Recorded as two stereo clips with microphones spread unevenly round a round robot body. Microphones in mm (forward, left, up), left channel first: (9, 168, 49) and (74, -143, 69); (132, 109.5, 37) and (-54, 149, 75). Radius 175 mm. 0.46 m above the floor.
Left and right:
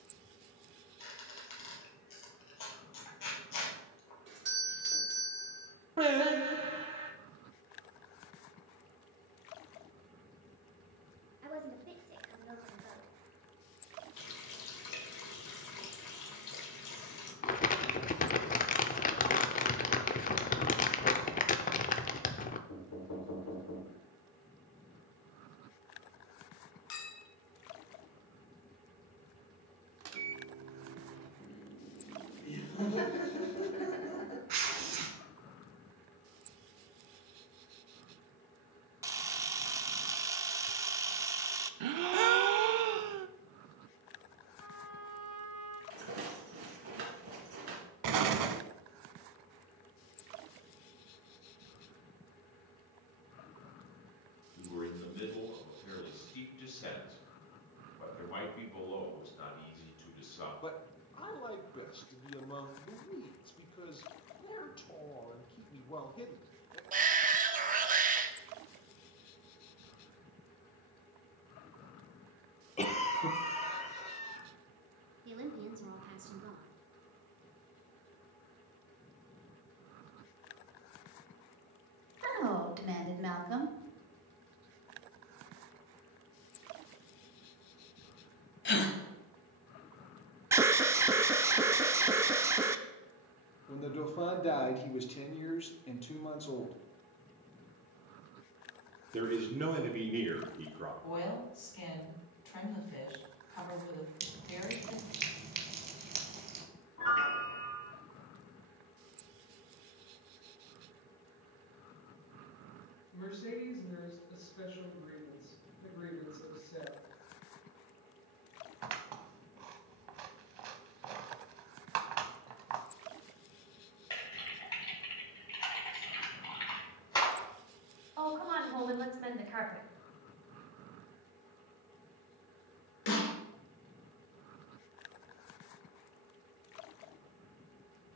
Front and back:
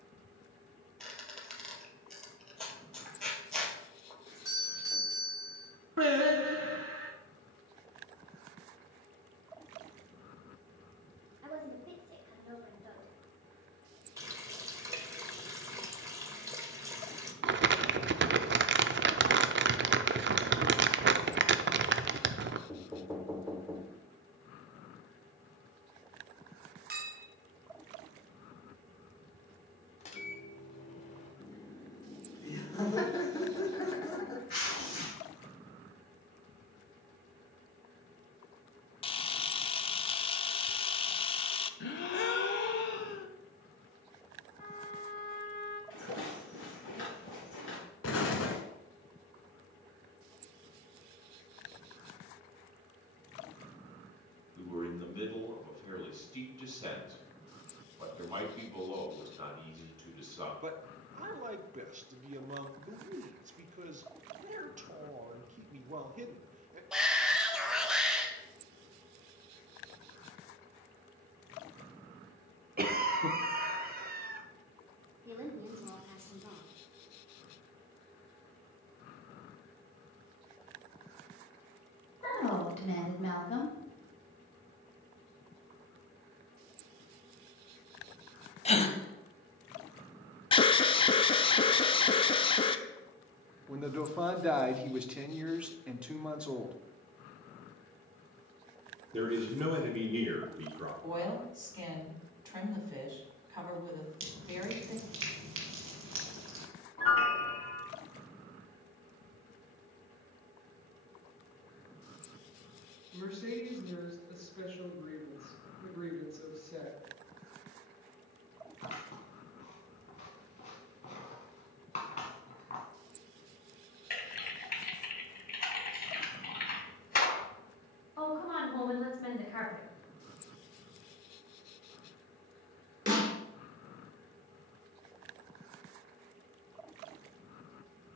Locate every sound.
1.0 s a squeak: 75° left, 3 m
4.3 s a doorbell: 110° right, 2.5 m
6.0 s singing: 155° right, 0.7 m
11.4 s a woman speaking: 120° right, 1.2 m
14.2 s a running tap: 90° left, 1.4 m
17.4 s crumpling: 155° left, 0.5 m
22.7 s knocking: 85° left, 1.4 m
26.9 s a clink: 125° left, 1.0 m
30.0 s a microwave: 45° right, 0.9 m
31.4 s laughter: 40° left, 1.7 m
34.5 s tearing paper: 85° right, 3 m
39.0 s a camera shutter: straight ahead, 0.6 m
41.8 s a gasp: 45° right, 0.5 m
44.6 s a trumpet: 35° left, 2.5 m
45.9 s a rattle: 70° right, 3.5 m
48.0 s an explosion: 55° right, 0.7 m
54.6 s a man speaking: 100° left, 5.5 m
60.6 s a man speaking: 150° left, 1.0 m
66.9 s a shout: 80° right, 0.8 m
72.8 s a cough: 155° left, 1.2 m
75.2 s a woman speaking: 105° right, 1.1 m
82.2 s a woman speaking: 70° right, 2 m
88.7 s a gasp: 45° left, 1.3 m
90.5 s an alarm: 5° left, 0.6 m
93.7 s a man speaking: 65° left, 1.3 m
99.1 s a man speaking: 135° right, 1.3 m
101.0 s a woman speaking: 95° left, 4.5 m
104.2 s dripping: 140° right, 1.0 m
107.0 s a piano: 50° left, 3 m
113.1 s a woman speaking: 75° left, 5 m
118.8 s scissors: 85° right, 0.6 m
124.1 s typing on a keyboard: 25° left, 2.5 m
128.2 s a woman speaking: 80° right, 3 m
133.1 s a snare drum: 100° left, 4 m